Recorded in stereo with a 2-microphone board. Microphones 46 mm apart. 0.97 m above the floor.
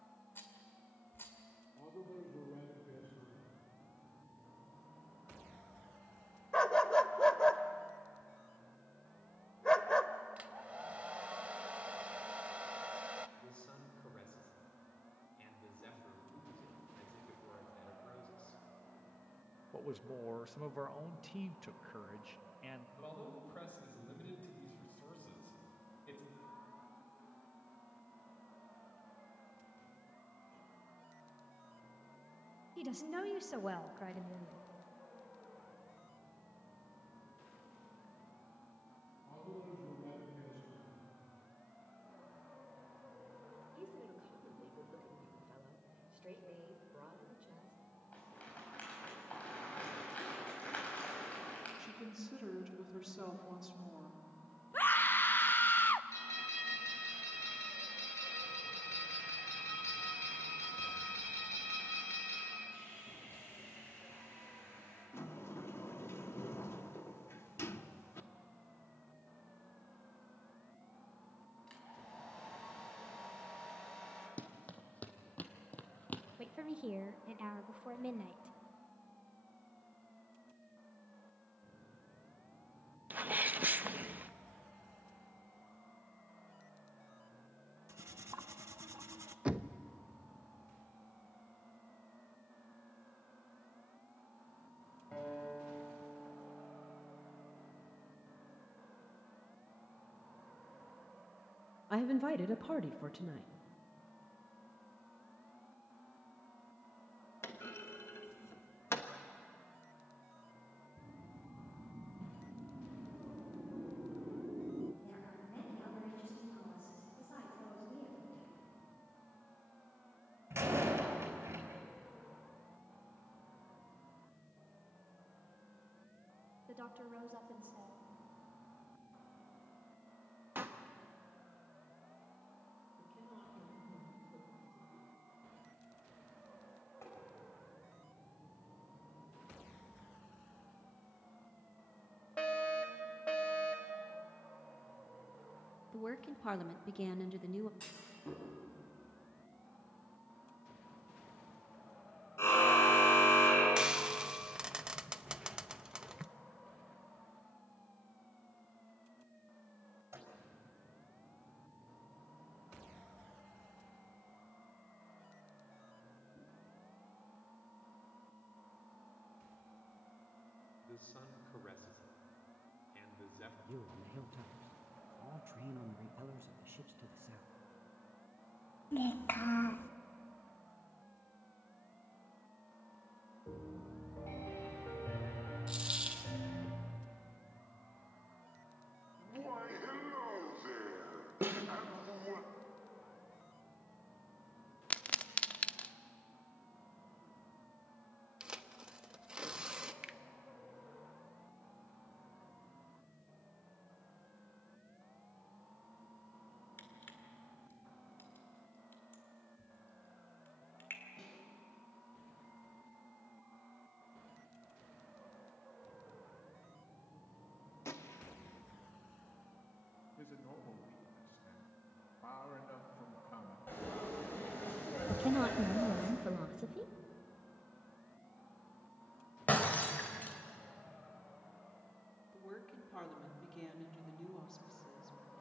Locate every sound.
0.3 s a rattle: 50° left (ahead or behind), 2.5 m
1.8 s a man speaking: 50° left (ahead or behind), 3 m
6.5 s a dog barking: 15° left (ahead or behind), 1.1 m
10.4 s a hair dryer: 30° right (ahead or behind), 0.8 m
13.4 s a man speaking: 25° left (ahead or behind), 3.5 m
19.7 s a man speaking: 5° right (ahead or behind), 0.9 m
23.0 s a man speaking: 35° left (ahead or behind), 5 m
26.3 s a sliding door: 50° left (ahead or behind), 6.5 m
32.8 s a woman speaking: centre (ahead or behind), 1.2 m
39.2 s a man speaking: 55° left (ahead or behind), 6.5 m
43.7 s a woman speaking: 25° right (ahead or behind), 3 m
48.1 s a rattle: 30° left (ahead or behind), 6 m
51.8 s a woman speaking: 10° right (ahead or behind), 3 m
54.7 s a scream: 45° left (ahead or behind), 0.7 m
56.1 s a bell: 80° left, 9.5 m
62.7 s sawing: 50° left (ahead or behind), 8.5 m
65.1 s a sliding door: 60° left (ahead or behind), 0.7 m
71.7 s a hair dryer: 15° left (ahead or behind), 4 m
74.4 s running footsteps: 30° left (ahead or behind), 1.7 m
76.4 s a woman speaking: 20° right (ahead or behind), 0.6 m
83.1 s a sneeze: 40° right (ahead or behind), 0.6 m
87.9 s cutlery clinking: 80° right, 0.7 m
89.5 s knocking: 25° right (ahead or behind), 0.5 m
95.1 s a guitar: 25° left (ahead or behind), 4.5 m
101.9 s a woman speaking: 5° right (ahead or behind), 0.6 m
107.4 s a clunk: 65° left (ahead or behind), 1.3 m
111.0 s a whoosh: 60° right (ahead or behind), 1.0 m
115.0 s a woman speaking: 55° left (ahead or behind), 7.5 m
120.5 s a door slam: 75° right (ahead or behind), 3.5 m
126.7 s a woman speaking: 40° right (ahead or behind), 2 m
130.6 s a pop: 50° right (ahead or behind), 1.4 m
133.0 s a woman speaking: 5° left (ahead or behind), 4.5 m
137.0 s tapping: 85° left, 5 m
142.4 s a fire alarm: 25° left (ahead or behind), 3 m
145.9 s a woman speaking: 15° left (ahead or behind), 0.7 m
147.8 s a clunk: 25° left (ahead or behind), 6.5 m
152.4 s a car horn: 70° left (ahead or behind), 5 m
153.8 s frying: 15° right (ahead or behind), 0.6 m
160.1 s a microwave: 70° right (ahead or behind), 5 m
166.3 s a whoosh: 45° left (ahead or behind), 5 m
170.8 s a man speaking: 35° left (ahead or behind), 2 m
173.7 s a man speaking: 55° right (ahead or behind), 0.7 m
178.9 s a child speaking: 45° left (ahead or behind), 0.7 m
183.5 s a piano: 70° left (ahead or behind), 4 m
185.7 s a dropped coin: 20° right (ahead or behind), 1.6 m
189.2 s laughter: 35° right (ahead or behind), 2 m
191.4 s a snare drum: 60° right (ahead or behind), 1.7 m
194.9 s a pop: 30° left (ahead or behind), 0.5 m
198.4 s tearing paper: 20° right (ahead or behind), 0.9 m
200.0 s a finger snap: 15° right (ahead or behind), 0.5 m
206.8 s crushing: 50° left (ahead or behind), 2.0 m
211.2 s a snare drum: 10° left (ahead or behind), 5 m
217.8 s a gunshot: 80° left, 0.9 m
220.2 s a man speaking: 50° left (ahead or behind), 1.6 m
223.7 s frying: 45° left (ahead or behind), 5 m
225.1 s a woman speaking: 20° right (ahead or behind), 1.0 m
229.5 s breaking glass: 35° left (ahead or behind), 3 m
232.3 s a woman speaking: 10° left (ahead or behind), 3 m